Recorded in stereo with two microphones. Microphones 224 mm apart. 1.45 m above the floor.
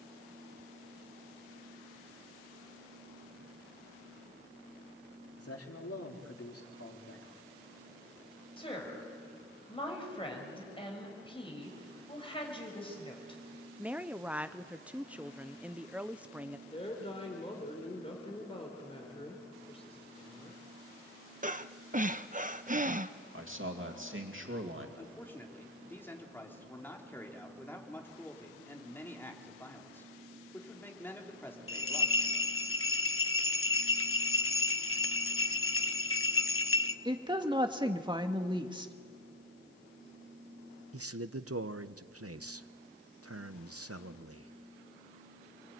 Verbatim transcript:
Possession alone produced a falling icon. Sir, my friend M P will hand you this note. Mary arrived with her two children in the early spring. Their dying mother knew nothing about the matter. I saw that same shoreline. Unfortunately, these enterprises were not carried out without much cruelty and many acts of violence, which would make men of the present day blush. It does not signify in the least. He slid the door into place, turned sullenly.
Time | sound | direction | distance
5.4 | a man speaking | 80° left | 3 m
8.6 | a woman speaking | 20° left (ahead or behind) | 6 m
13.8 | a woman speaking | 5° right (ahead or behind) | 0.8 m
16.7 | a woman speaking | 25° left (ahead or behind) | 4 m
21.4 | breathing | 35° right (ahead or behind) | 0.7 m
23.3 | a man speaking | 55° right (ahead or behind) | 2.5 m
25.0 | a man speaking | 10° left (ahead or behind) | 3.5 m
31.7 | a bell | 60° left (ahead or behind) | 0.7 m
37.0 | a woman speaking | 20° right (ahead or behind) | 1.7 m
40.9 | a man speaking | 75° right (ahead or behind) | 0.8 m